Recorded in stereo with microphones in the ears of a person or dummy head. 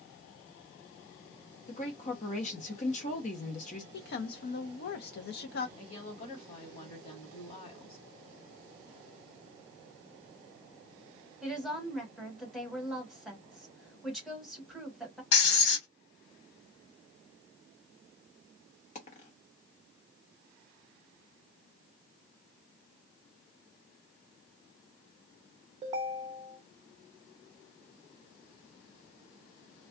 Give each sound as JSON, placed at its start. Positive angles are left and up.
{"t": 1.7, "sound": "a woman speaking", "side_deg": 35, "distance_m": 1.0}
{"t": 3.9, "sound": "a woman speaking", "side_deg": 50, "distance_m": 0.7}
{"t": 5.8, "sound": "a woman speaking", "side_deg": 30, "distance_m": 1.6}
{"t": 11.4, "sound": "a woman speaking", "side_deg": -5, "distance_m": 1.4}
{"t": 15.3, "sound": "writing", "side_deg": 85, "distance_m": 1.3}
{"t": 18.9, "sound": "a dropped coin", "side_deg": 35, "distance_m": 0.9}
{"t": 25.8, "sound": "a ringtone", "side_deg": -25, "distance_m": 0.7}